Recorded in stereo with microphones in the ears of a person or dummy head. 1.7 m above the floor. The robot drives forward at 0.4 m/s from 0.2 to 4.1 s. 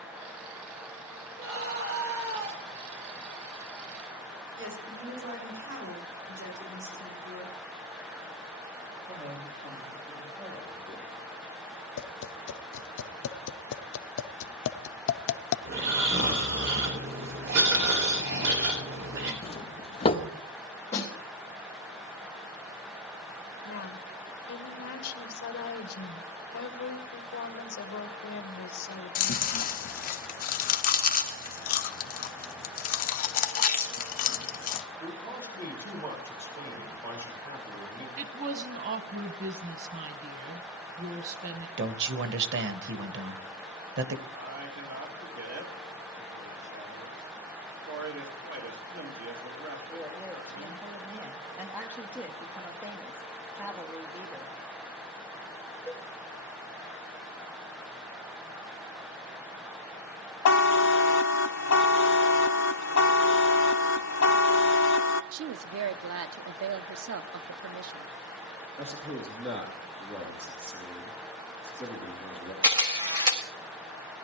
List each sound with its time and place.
1.4 s a scream: 80° right, 4 m; by 2.6 s 85° right, 4 m
4.5 s a woman speaking: 70° right (ahead or behind), 6 m
9.1 s a man speaking: 45° right (ahead or behind), 7.5 m
12.0 s tapping: 65° left (ahead or behind), 0.5 m
15.7 s snoring: 70° right (ahead or behind), 3 m
19.4 s a doorbell: 25° left (ahead or behind), 0.9 m
20.9 s a snare drum: 10° left (ahead or behind), 3.5 m
23.6 s a woman speaking: 50° left (ahead or behind), 1.4 m
29.1 s chewing: 45° left (ahead or behind), 0.6 m
35.0 s a man speaking: 30° right (ahead or behind), 4.5 m
38.2 s a woman speaking: 45° right (ahead or behind), 1.2 m
41.8 s a man speaking: 60° right (ahead or behind), 1.2 m
44.3 s a man speaking: 70° right (ahead or behind), 2.5 m
49.9 s a woman speaking: 10° right (ahead or behind), 1.1 m
55.9 s a cowbell: 15° right (ahead or behind), 1.1 m
60.5 s a buzzer: 65° left (ahead or behind), 0.5 m
65.3 s a woman speaking: 80° right, 0.6 m
68.8 s a man speaking: 45° right (ahead or behind), 3 m
72.6 s a camera shutter: 25° right (ahead or behind), 1.7 m